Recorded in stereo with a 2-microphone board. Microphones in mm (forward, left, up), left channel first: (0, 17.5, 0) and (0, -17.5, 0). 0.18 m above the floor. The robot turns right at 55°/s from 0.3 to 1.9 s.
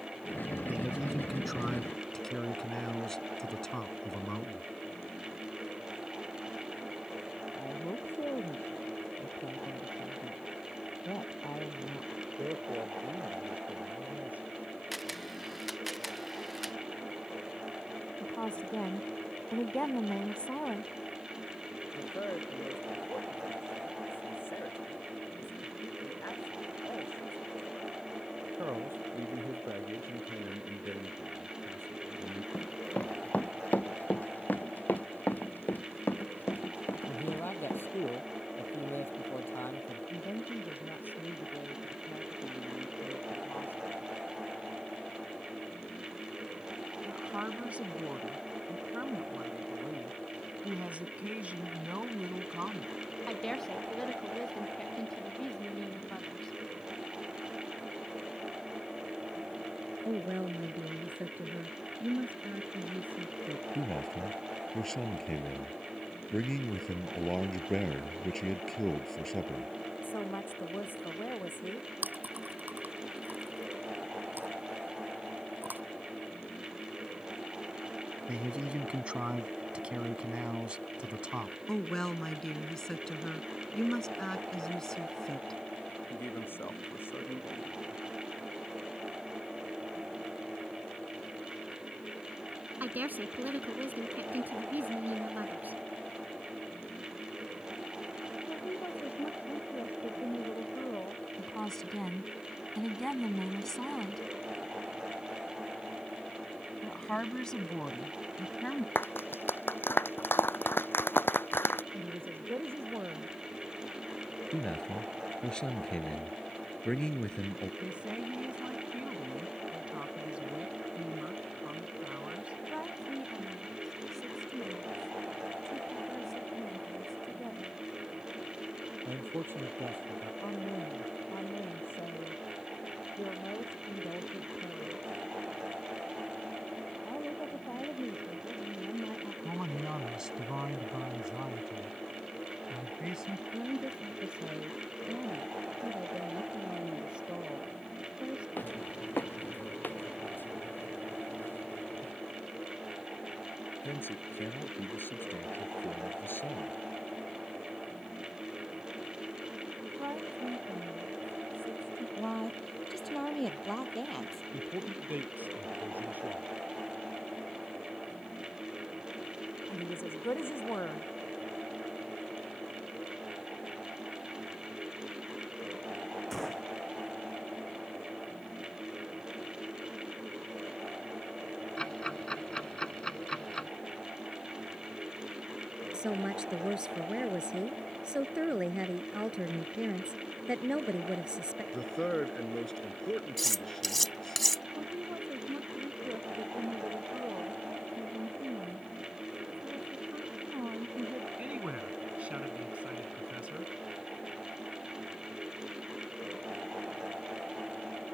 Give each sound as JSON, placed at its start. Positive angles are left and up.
{"t": 0.7, "sound": "a man speaking", "azimuth_deg": -45}
{"t": 7.5, "sound": "a woman speaking", "side_deg": 70}
{"t": 12.4, "sound": "a man speaking", "side_deg": -45}
{"t": 14.9, "sound": "a camera shutter", "side_deg": -5}
{"t": 18.2, "sound": "a woman speaking", "side_deg": 30}
{"t": 21.9, "sound": "a man speaking", "side_deg": 80}
{"t": 28.6, "sound": "a man speaking", "side_deg": -85}
{"t": 32.5, "sound": "running footsteps", "side_deg": 35}
{"t": 37.1, "sound": "a man speaking", "side_deg": 75}
{"t": 40.1, "sound": "a woman speaking", "side_deg": 65}
{"t": 47.0, "sound": "a woman speaking", "side_deg": -40}
{"t": 53.3, "sound": "a woman speaking", "side_deg": 15}
{"t": 60.0, "sound": "a woman speaking", "side_deg": -55}
{"t": 63.8, "sound": "a man speaking", "side_deg": 10}
{"t": 70.0, "sound": "a woman speaking", "side_deg": 65}
{"t": 72.0, "sound": "chewing", "side_deg": -60}
{"t": 78.3, "sound": "a man speaking", "side_deg": -30}
{"t": 81.7, "sound": "a woman speaking", "side_deg": 15}
{"t": 86.1, "sound": "a man speaking", "side_deg": 75}
{"t": 92.8, "sound": "a woman speaking", "side_deg": -55}
{"t": 98.5, "sound": "a woman speaking", "side_deg": 70}
{"t": 101.4, "sound": "a woman speaking", "side_deg": 10}
{"t": 106.8, "sound": "a woman speaking", "side_deg": 20}
{"t": 109.0, "sound": "a clap", "side_deg": 75}
{"t": 111.9, "sound": "a woman speaking", "side_deg": -70}
{"t": 114.5, "sound": "a man speaking", "side_deg": 25}
{"t": 117.8, "sound": "a woman speaking", "side_deg": -30}
{"t": 122.7, "sound": "a woman speaking", "side_deg": 5}
{"t": 129.1, "sound": "a man speaking", "side_deg": -75}
{"t": 130.4, "sound": "a woman speaking", "side_deg": 75}
{"t": 137.0, "sound": "a woman speaking", "side_deg": 25}
{"t": 139.4, "sound": "a man speaking", "side_deg": -20}
{"t": 143.5, "sound": "a woman speaking", "side_deg": -25}
{"t": 148.6, "sound": "footsteps", "side_deg": 55}
{"t": 153.8, "sound": "a man speaking", "side_deg": 65}
{"t": 160.0, "sound": "a woman speaking", "side_deg": -75}
{"t": 162.2, "sound": "a woman speaking", "side_deg": 10}
{"t": 164.5, "sound": "a man speaking", "side_deg": -50}
{"t": 169.7, "sound": "a woman speaking", "side_deg": 80}
{"t": 176.3, "sound": "a gunshot", "side_deg": 5}
{"t": 181.8, "sound": "ticking", "side_deg": 20}
{"t": 185.9, "sound": "a woman speaking", "side_deg": -25}
{"t": 191.7, "sound": "a man speaking", "side_deg": 15}
{"t": 193.4, "sound": "cutlery clinking", "side_deg": 5}
{"t": 194.7, "sound": "a woman speaking", "side_deg": -70}
{"t": 201.4, "sound": "a man speaking", "side_deg": -40}